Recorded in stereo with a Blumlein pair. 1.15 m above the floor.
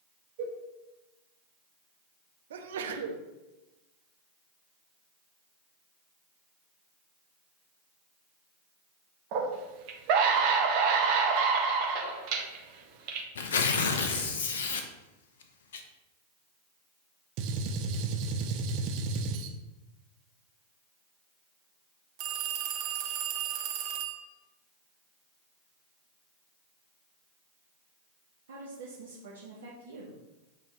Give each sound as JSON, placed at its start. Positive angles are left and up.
{"t": 0.4, "sound": "a cowbell", "azimuth_deg": -50, "distance_m": 2.0}
{"t": 2.5, "sound": "a sneeze", "azimuth_deg": -60, "distance_m": 0.8}
{"t": 9.3, "sound": "a scream", "azimuth_deg": -45, "distance_m": 1.2}
{"t": 13.3, "sound": "tearing paper", "azimuth_deg": 60, "distance_m": 0.7}
{"t": 17.4, "sound": "a gunshot", "azimuth_deg": -40, "distance_m": 0.7}
{"t": 22.2, "sound": "a phone ringing", "azimuth_deg": -40, "distance_m": 0.7}
{"t": 28.5, "sound": "a woman speaking", "azimuth_deg": -60, "distance_m": 1.2}